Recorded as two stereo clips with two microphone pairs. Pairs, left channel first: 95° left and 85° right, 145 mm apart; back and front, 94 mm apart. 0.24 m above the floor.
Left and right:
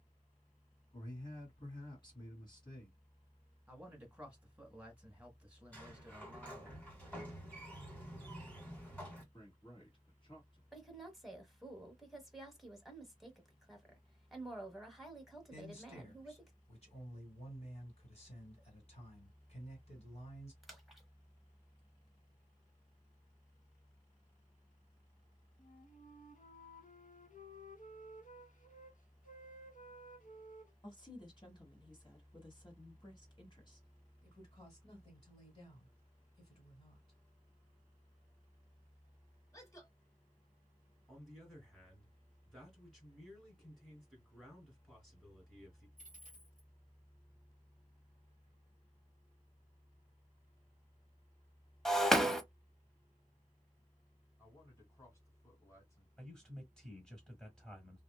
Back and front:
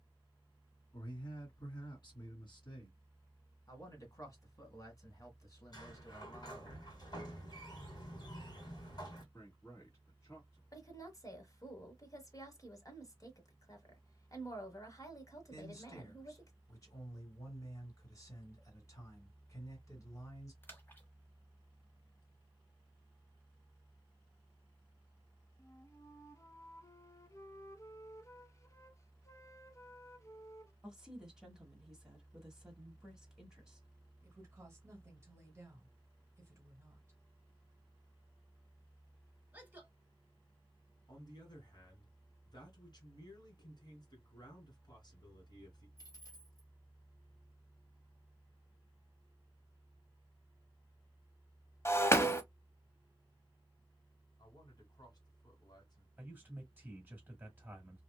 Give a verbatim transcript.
Or he had perhaps made a mistake. I wanted to cross the footlights and help the slim-waisted Armando. Frank Wright, shocked. But he could not say a fool, because Sviazhsky was unmistakably clever, and moreover a highly cultivated Then man stairs, who was... Ex which only one man could ascend at a time, connected lines... I'll see this gentleman, he said, with a sudden brisk interest. It would cost nothing to lay down, if it were not. Let's go! On the other hand, that which merely contains the ground of possibility of the... I wanted to cross the footlights and... I used to make tea just at that time and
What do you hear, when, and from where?
0.9 s a man speaking: 150° left, 2 m
3.7 s a man speaking: 160° right, 1.6 m
5.7 s a sliding door: 175° left, 2 m
9.3 s a man speaking: 135° left, 1.7 m
10.7 s a woman speaking: 170° right, 1.1 m
15.5 s a man speaking: 135° left, 2 m
20.6 s a splash: 170° right, 1.1 m
25.6 s a flute: 125° left, 0.5 m
30.8 s a woman speaking: 80° left, 1.1 m
34.2 s a woman speaking: 55° left, 1.5 m
39.5 s a woman speaking: 55° left, 1.4 m
41.1 s a man speaking: 175° right, 2 m
46.0 s a dropped coin: 130° left, 1.5 m
51.9 s breaking glass: straight behind, 0.5 m
54.4 s a man speaking: 160° left, 2 m
56.2 s a man speaking: 20° left, 1.4 m